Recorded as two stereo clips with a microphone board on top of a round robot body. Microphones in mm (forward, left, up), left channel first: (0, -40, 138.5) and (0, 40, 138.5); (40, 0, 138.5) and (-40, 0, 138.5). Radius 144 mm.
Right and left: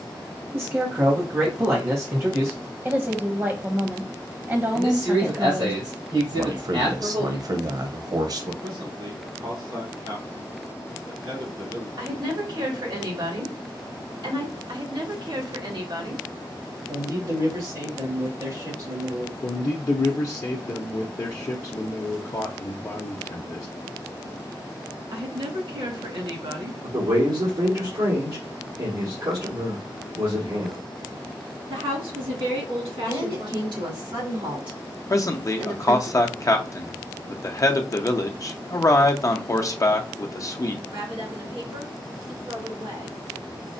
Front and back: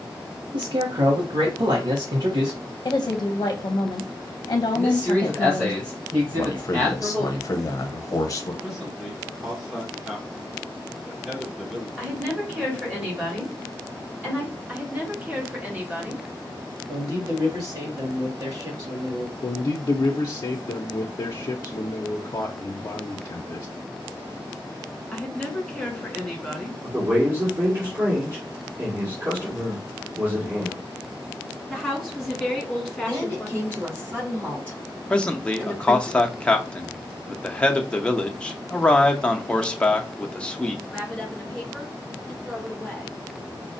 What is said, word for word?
The Scarecrow, with great politeness, introduced... It is a delightful moment. And all in this series of essays, he exhibits one for this, one for that, horse. I have never cared for anybody, and I, I have never cared for anybody. Indeed, the river saved them with their ships when they were... Indeed, the river saved them with their ships when they were caught in violent tempest. I have never cared for anybody. The waves of fate are strange, and his customer was at hand. The house was a very old-fashioned one. And it came to a sudden halt. Presently, a Cossack captain, with the head of the village, arrived on horseback with a suite. Wrap it up in a paper, throw it away.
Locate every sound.
0.5 s a man speaking: 150° left, 0.8 m
2.8 s a woman speaking: 30° left, 0.7 m
4.7 s a man speaking: 120° left, 2.5 m
6.3 s a man speaking: 50° left, 0.6 m
8.6 s a man speaking: 95° left, 3 m
12.0 s a woman speaking: 110° left, 2 m
14.7 s a woman speaking: 110° left, 1.1 m
16.9 s a man speaking: 130° left, 1.9 m
19.4 s a man speaking: 40° right, 0.7 m
25.1 s a woman speaking: 85° left, 1.6 m
26.8 s a man speaking: 120° left, 1.8 m
31.7 s a woman speaking: 90° left, 1.8 m
33.0 s a woman speaking: 120° left, 2.5 m
35.1 s a man speaking: 75° right, 0.8 m
40.9 s a woman speaking: 90° left, 1.8 m